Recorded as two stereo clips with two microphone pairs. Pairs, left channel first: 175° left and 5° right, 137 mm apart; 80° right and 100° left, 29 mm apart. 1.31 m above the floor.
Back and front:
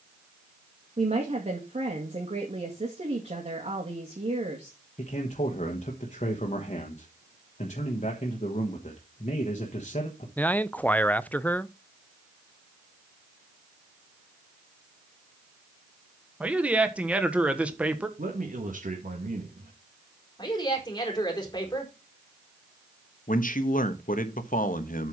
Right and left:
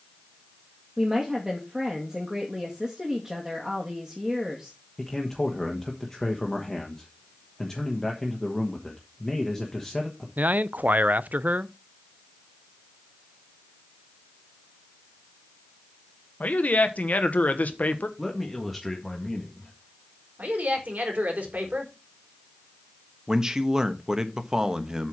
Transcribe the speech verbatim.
We might have been friends and greatly assisted each other all these years. He came toward her and took the tray from her hands, and turning back into the room with it, made as if to set it up. May I inquire after her? Are you the acting editor of this paper? Let me illustrate my meaning. Are you the acting editor of this paper? When she learnt what had befallen him,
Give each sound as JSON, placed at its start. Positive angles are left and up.
{"t": 1.0, "sound": "a woman speaking", "azimuth_deg": 25, "distance_m": 2.0}
{"t": 5.0, "sound": "a man speaking", "azimuth_deg": -160, "distance_m": 1.3}
{"t": 10.4, "sound": "a man speaking", "azimuth_deg": 95, "distance_m": 0.5}
{"t": 16.4, "sound": "a man speaking", "azimuth_deg": -85, "distance_m": 1.2}
{"t": 18.2, "sound": "a man speaking", "azimuth_deg": 5, "distance_m": 1.8}
{"t": 20.4, "sound": "a man speaking", "azimuth_deg": 115, "distance_m": 4.0}
{"t": 23.3, "sound": "a man speaking", "azimuth_deg": 170, "distance_m": 1.2}